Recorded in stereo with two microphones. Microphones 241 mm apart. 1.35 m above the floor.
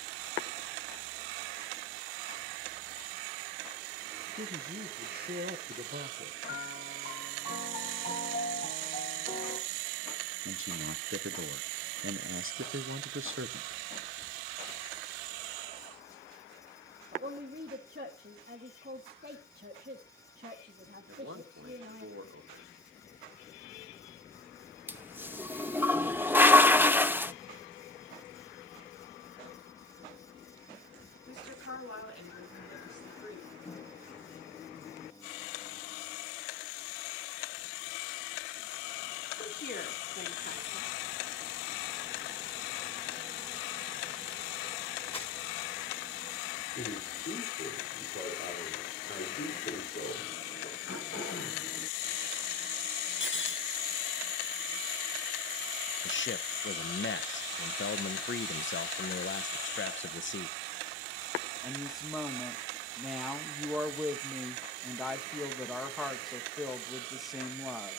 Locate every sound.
4.4 s a man speaking: 40° right (ahead or behind), 1.1 m
6.4 s a piano: 45° left (ahead or behind), 5 m
10.4 s a man speaking: 60° right (ahead or behind), 0.9 m
17.1 s a woman speaking: 45° right (ahead or behind), 2 m
21.1 s a man speaking: 70° right (ahead or behind), 2 m
24.9 s a toilet flushing: 10° right (ahead or behind), 0.7 m
31.3 s a woman speaking: 90° left, 7.5 m
33.6 s a microwave: 25° left (ahead or behind), 1.4 m
39.4 s a woman speaking: 45° left (ahead or behind), 3.5 m
45.1 s crumpling: 25° left (ahead or behind), 5.5 m
46.8 s a man speaking: 50° left (ahead or behind), 5 m
50.9 s throat clearing: 80° left, 8 m
53.2 s cutlery clinking: 50° left (ahead or behind), 1.2 m
56.0 s a man speaking: 50° left (ahead or behind), 0.6 m
61.6 s a woman speaking: centre (ahead or behind), 1.6 m